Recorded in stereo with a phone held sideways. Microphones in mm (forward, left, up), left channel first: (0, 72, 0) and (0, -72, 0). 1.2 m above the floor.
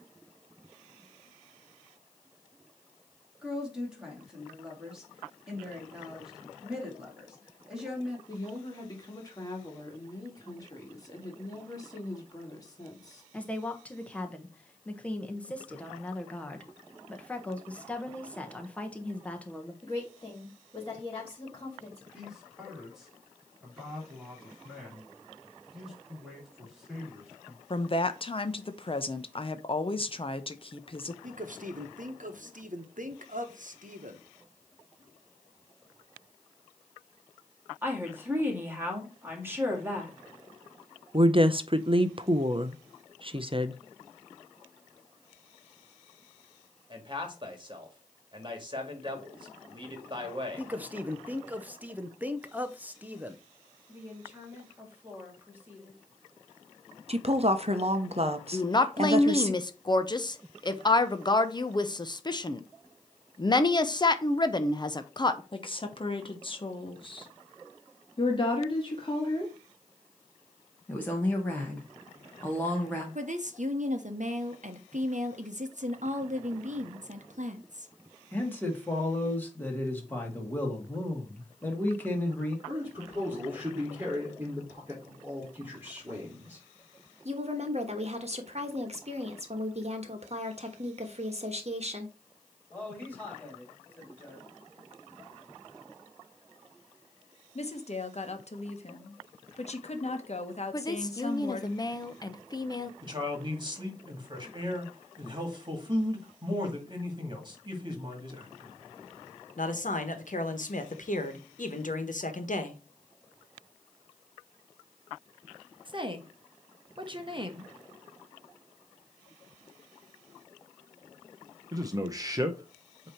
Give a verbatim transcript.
Girls do triumph in their lovers, in their acknowledged and committed lovers. As young men, the younger had become a traveler in many countries and had never seen his brother since. As they walked to the cabin, McLean insisted on another guard, but Freckles was stubbornly set on fighting his battle alone. The great thing was that he had absolute confidence. These pirates, a bad lot of men, used to wait for sailors. From that time to the present, I have always tried to keep his... Think of Stephen, think of Stephen, think of Stephen. I heard three anyhow, I'm sure of that. We're desperately poor, she said. And pass thyself, and thy seven devils leadeth thy way. Think of Stephen, think of Stephen, think of Stephen. The interment of Flora proceeded. She pulled off her long gloves. Do not blame me, si- Miss Gorgeous, if I regard you with suspicion. Many a satin ribbon has a cut. Like separated souls. Your daughter, did you call her? It was only a rag, a long wrap. For this union of the male and female exists in all living beings and plants. Hence it follows that it is by the will alone that we can agree. Ern's proposal should be carried in the pocket of all future swains. You will remember that we had a surprising experience when we began to apply our technique of free association. Oh, he's hot-headed, said the judge. Missus Dale got up to leave him, but she could not go without saying some word. For this union of the male and female... The child needs sleep and fresh air and healthful food more than anything else, if his mind is active. Not a sign of Carolyn Smith appeared, even during the second day. Say, what's your name? It is no ship.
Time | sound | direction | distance
3.4 | a woman speaking | 5° right (ahead or behind) | 2.5 m
8.3 | a woman speaking | 25° left (ahead or behind) | 1.7 m
13.3 | a woman speaking | 10° left (ahead or behind) | 1.0 m
19.8 | a woman speaking | 20° left (ahead or behind) | 2.5 m
22.1 | a man speaking | centre (ahead or behind) | 3 m
27.7 | a woman speaking | 40° left (ahead or behind) | 0.7 m
31.2 | a man speaking | 70° right (ahead or behind) | 1.0 m
37.8 | a woman speaking | 15° right (ahead or behind) | 1.9 m
41.1 | a woman speaking | 40° right (ahead or behind) | 0.5 m
46.9 | a man speaking | 35° right (ahead or behind) | 1.7 m
50.6 | a man speaking | 10° right (ahead or behind) | 0.6 m
53.9 | a woman speaking | 15° right (ahead or behind) | 2.5 m
57.1 | a woman speaking | 45° right (ahead or behind) | 0.8 m
58.5 | a woman speaking | 30° left (ahead or behind) | 0.6 m
65.5 | a woman speaking | 40° left (ahead or behind) | 1.1 m
68.2 | a woman speaking | 40° left (ahead or behind) | 1.1 m
70.9 | a woman speaking | 15° left (ahead or behind) | 1.1 m
73.2 | a woman speaking | 60° right (ahead or behind) | 0.9 m
78.3 | a man speaking | 15° left (ahead or behind) | 1.9 m
82.7 | a man speaking | 20° right (ahead or behind) | 3.5 m
87.2 | a woman speaking | 50° right (ahead or behind) | 1.2 m
92.7 | a man speaking | 15° left (ahead or behind) | 3 m
97.5 | a woman speaking | 50° left (ahead or behind) | 0.9 m
100.7 | a woman speaking | 30° left (ahead or behind) | 0.6 m
103.0 | a man speaking | 35° right (ahead or behind) | 1.9 m
109.6 | a man speaking | 70° left (ahead or behind) | 1.1 m
115.8 | a woman speaking | 35° right (ahead or behind) | 1.0 m
121.7 | a man speaking | 25° right (ahead or behind) | 0.6 m